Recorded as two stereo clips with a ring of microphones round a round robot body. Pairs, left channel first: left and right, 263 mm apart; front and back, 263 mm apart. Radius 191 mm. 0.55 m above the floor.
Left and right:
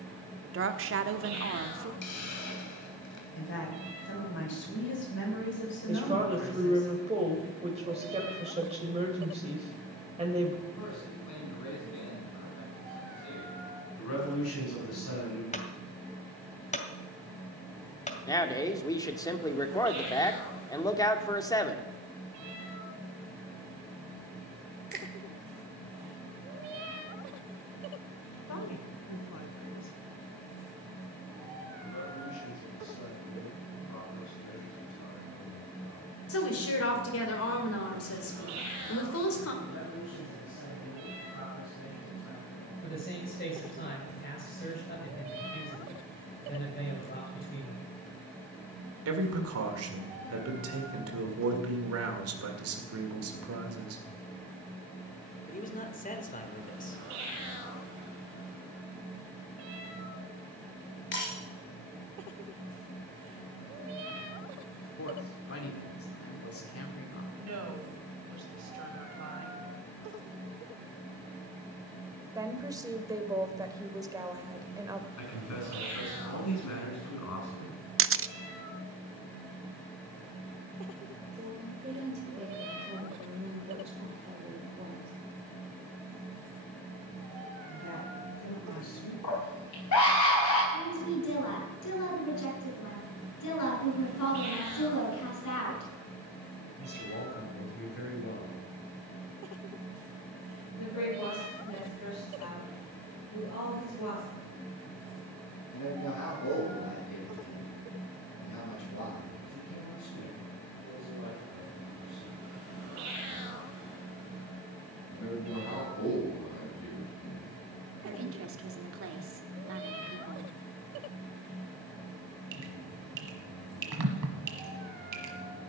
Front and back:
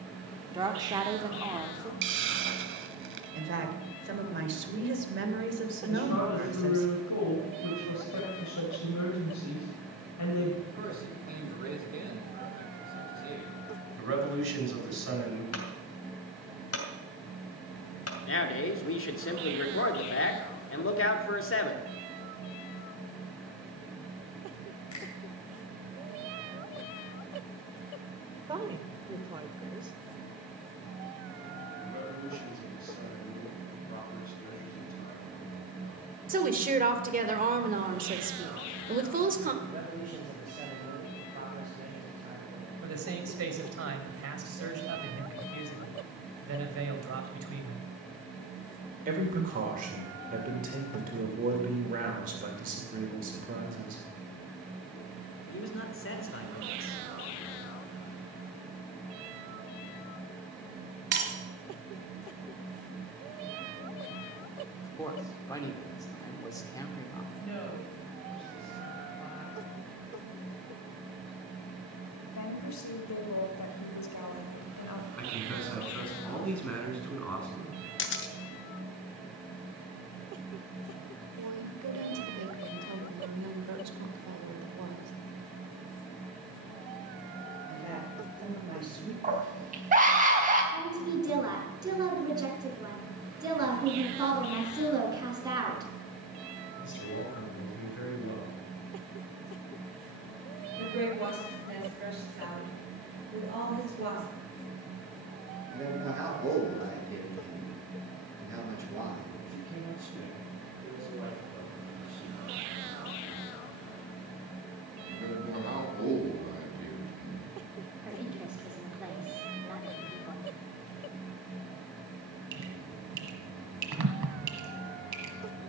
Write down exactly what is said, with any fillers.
Dark shadows and horror. In fact, some of my sweetest memories of His Sonoma father flew in versus the fall, which was kept for such emergencies, and the the revolutions of the sun and moon. Nowadays, we should simply record the fact and look out for a seven. Fine, replied Grace. The revolutions of the sun and moon brought much light into our So we sheared off together arm in arm, said Speed, and with fullest con- For the same space of time, the cast surged up at him confusingly. Then a veil dropped between them. Every precaution had been taken to avoid being roused by disagreeable surprises. But he was not satisfied with this. Of course, Bunny this time was scampering off. No, was the stern reply. Then perceived they both that he was Galahad, and of I confess I trust all these matters to an ostler. Dilla, whom her father Mazzillo cast out. Mister Walcott will do very well. The great wasp has rushed out with all his wasp. You don't know how old I've been with you, and how much wine. She cannot speak. There is a life You don't know how old I've been with you. Her interest was in place, not in people.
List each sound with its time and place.
0.4 s a woman speaking: 105° right, 1.0 m
2.0 s a hiss: 135° left, 1.0 m
3.4 s a woman speaking: 140° left, 3 m
5.9 s a woman speaking: 25° right, 2.5 m
10.7 s a man speaking: 125° left, 5 m
14.0 s a man speaking: 140° left, 5.5 m
15.5 s a clunk: 25° left, 2.5 m
18.3 s a man speaking: 15° left, 1.7 m
24.9 s a finger snap: 35° right, 2.5 m
28.5 s a woman speaking: 105° left, 1.9 m
31.8 s a man speaking: 125° left, 7 m
36.3 s a woman speaking: 125° left, 2.5 m
39.6 s a man speaking: 125° left, 3 m
42.8 s a man speaking: 155° left, 4 m
49.0 s a man speaking: 120° right, 2 m
55.5 s a man speaking: 35° left, 2.5 m
61.1 s breaking glass: 150° left, 3.5 m
64.8 s a man speaking: 75° left, 1.9 m
67.3 s a woman speaking: 90° right, 3.5 m
72.3 s a woman speaking: 15° right, 2.0 m
75.2 s a man speaking: 85° left, 7 m
78.0 s a camera shutter: 45° right, 0.5 m
81.4 s a woman speaking: 160° right, 1.8 m
87.7 s a woman speaking: 105° left, 9.5 m
89.2 s a scream: 120° left, 5 m
90.7 s a woman speaking: 105° left, 6.5 m
96.8 s a man speaking: 40° left, 4 m
100.8 s a woman speaking: 130° left, 9.5 m
105.7 s a man speaking: 100° left, 7.5 m
109.4 s a man speaking: 100° left, 9 m
115.1 s a man speaking: 130° left, 5.5 m
118.0 s a woman speaking: 95° right, 1.6 m
122.5 s dripping: 135° right, 1.2 m